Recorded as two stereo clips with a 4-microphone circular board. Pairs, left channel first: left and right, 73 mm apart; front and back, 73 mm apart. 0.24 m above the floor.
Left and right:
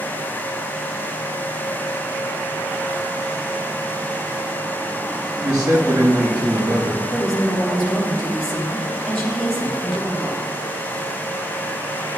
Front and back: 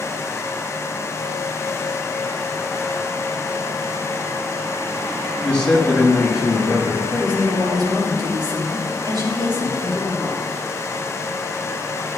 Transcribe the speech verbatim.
You said that it went to your brother. That was the woman's welcome to you, son. And she hastened into the hall.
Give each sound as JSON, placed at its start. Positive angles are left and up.
{"t": 5.4, "sound": "a man speaking", "azimuth_deg": -70, "distance_m": 3.5}
{"t": 7.1, "sound": "a woman speaking", "azimuth_deg": 175, "distance_m": 4.5}